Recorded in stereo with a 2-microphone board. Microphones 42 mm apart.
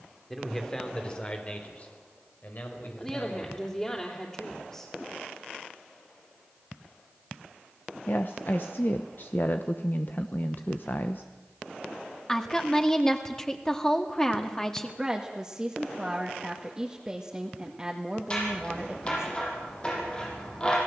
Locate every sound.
0.3 s a man speaking: 5° left (ahead or behind), 3 m; by 4.0 s 50° left (ahead or behind), 6 m
3.0 s a woman speaking: 15° left (ahead or behind), 3 m
8.1 s a woman speaking: 50° left (ahead or behind), 1.0 m
12.3 s a woman speaking: 15° left (ahead or behind), 2 m
15.0 s a woman speaking: 15° right (ahead or behind), 1.7 m
18.3 s scissors: 25° left (ahead or behind), 7.5 m